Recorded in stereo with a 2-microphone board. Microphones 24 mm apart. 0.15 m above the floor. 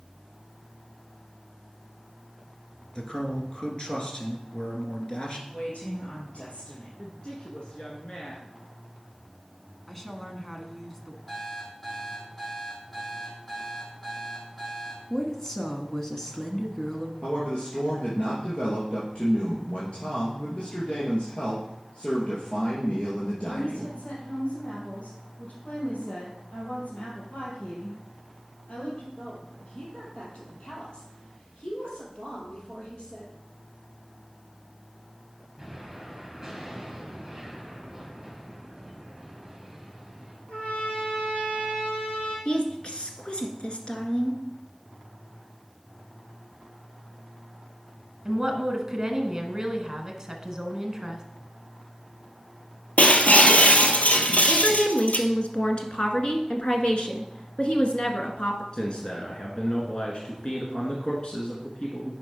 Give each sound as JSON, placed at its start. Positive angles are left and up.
{"t": 3.0, "sound": "a man speaking", "side_deg": 35, "distance_m": 2.0}
{"t": 5.5, "sound": "a woman speaking", "side_deg": 65, "distance_m": 3.5}
{"t": 7.0, "sound": "a woman speaking", "side_deg": 40, "distance_m": 1.6}
{"t": 9.9, "sound": "a woman speaking", "side_deg": 15, "distance_m": 1.1}
{"t": 11.3, "sound": "an alarm clock", "side_deg": 10, "distance_m": 3.0}
{"t": 15.1, "sound": "a woman speaking", "side_deg": 20, "distance_m": 1.1}
{"t": 17.2, "sound": "a man speaking", "side_deg": 55, "distance_m": 2.5}
{"t": 23.5, "sound": "a woman speaking", "side_deg": 70, "distance_m": 3.5}
{"t": 29.2, "sound": "a woman speaking", "side_deg": 45, "distance_m": 4.5}
{"t": 35.6, "sound": "an explosion", "side_deg": -10, "distance_m": 3.5}
{"t": 40.5, "sound": "a trumpet", "side_deg": 65, "distance_m": 4.0}
{"t": 42.5, "sound": "a woman speaking", "side_deg": 45, "distance_m": 1.7}
{"t": 48.2, "sound": "a woman speaking", "side_deg": -25, "distance_m": 1.3}
{"t": 53.0, "sound": "breaking glass", "side_deg": 75, "distance_m": 1.0}
{"t": 54.5, "sound": "a woman speaking", "side_deg": 45, "distance_m": 1.5}
{"t": 58.7, "sound": "a man speaking", "side_deg": 45, "distance_m": 1.6}